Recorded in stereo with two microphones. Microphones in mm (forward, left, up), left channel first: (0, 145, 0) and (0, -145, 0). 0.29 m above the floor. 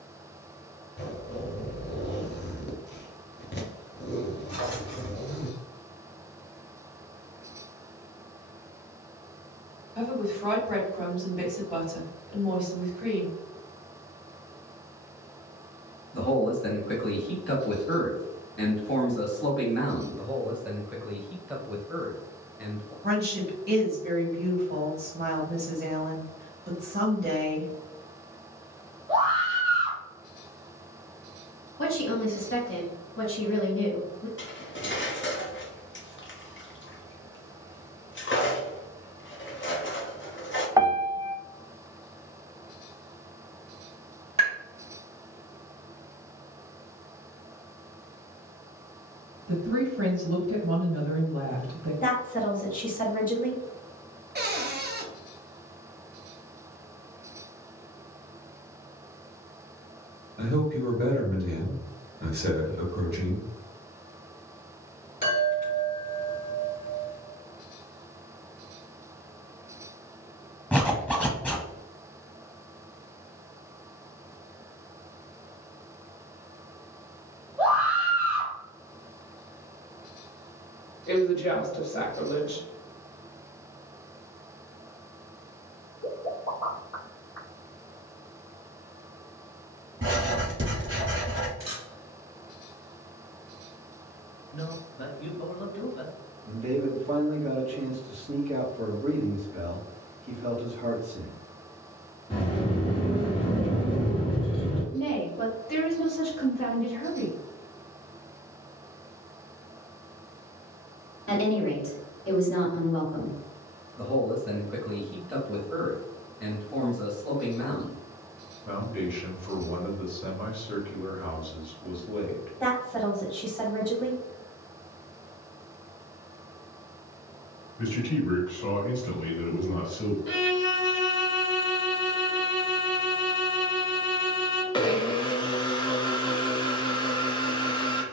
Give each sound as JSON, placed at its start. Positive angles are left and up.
{"t": 1.0, "sound": "a zipper", "side_deg": 40, "distance_m": 0.7}
{"t": 4.5, "sound": "a drawer", "side_deg": 55, "distance_m": 1.4}
{"t": 9.9, "sound": "a woman speaking", "side_deg": -10, "distance_m": 1.9}
{"t": 16.1, "sound": "a man speaking", "side_deg": 40, "distance_m": 1.9}
{"t": 20.1, "sound": "a man speaking", "side_deg": -5, "distance_m": 0.9}
{"t": 23.0, "sound": "a woman speaking", "side_deg": -35, "distance_m": 1.2}
{"t": 29.1, "sound": "a scream", "side_deg": -15, "distance_m": 1.4}
{"t": 31.8, "sound": "a woman speaking", "side_deg": 45, "distance_m": 1.3}
{"t": 34.4, "sound": "cutlery clinking", "side_deg": 40, "distance_m": 0.6}
{"t": 40.8, "sound": "a piano", "side_deg": -10, "distance_m": 0.6}
{"t": 44.4, "sound": "tapping", "side_deg": -20, "distance_m": 1.5}
{"t": 49.5, "sound": "a woman speaking", "side_deg": -55, "distance_m": 1.6}
{"t": 52.0, "sound": "a woman speaking", "side_deg": 30, "distance_m": 1.0}
{"t": 54.4, "sound": "a cupboard door", "side_deg": -35, "distance_m": 0.6}
{"t": 60.4, "sound": "a man speaking", "side_deg": -35, "distance_m": 1.2}
{"t": 65.2, "sound": "a chime", "side_deg": 35, "distance_m": 1.7}
{"t": 70.7, "sound": "a zipper", "side_deg": 5, "distance_m": 0.8}
{"t": 77.6, "sound": "a scream", "side_deg": -5, "distance_m": 1.2}
{"t": 81.1, "sound": "a woman speaking", "side_deg": 35, "distance_m": 1.7}
{"t": 86.0, "sound": "a pop", "side_deg": 55, "distance_m": 0.9}
{"t": 90.0, "sound": "writing", "side_deg": -45, "distance_m": 1.4}
{"t": 91.6, "sound": "a camera shutter", "side_deg": -60, "distance_m": 1.3}
{"t": 94.5, "sound": "a man speaking", "side_deg": 40, "distance_m": 1.3}
{"t": 96.4, "sound": "a man speaking", "side_deg": -25, "distance_m": 1.4}
{"t": 102.3, "sound": "a sliding door", "side_deg": 20, "distance_m": 1.4}
{"t": 104.9, "sound": "a woman speaking", "side_deg": 35, "distance_m": 1.6}
{"t": 111.3, "sound": "a woman speaking", "side_deg": 45, "distance_m": 2.0}
{"t": 114.0, "sound": "a man speaking", "side_deg": -5, "distance_m": 1.0}
{"t": 118.7, "sound": "a man speaking", "side_deg": -30, "distance_m": 1.6}
{"t": 122.6, "sound": "a woman speaking", "side_deg": 5, "distance_m": 1.2}
{"t": 127.8, "sound": "a man speaking", "side_deg": 40, "distance_m": 1.9}
{"t": 130.3, "sound": "a violin", "side_deg": 40, "distance_m": 0.8}
{"t": 134.7, "sound": "a blender", "side_deg": 15, "distance_m": 0.5}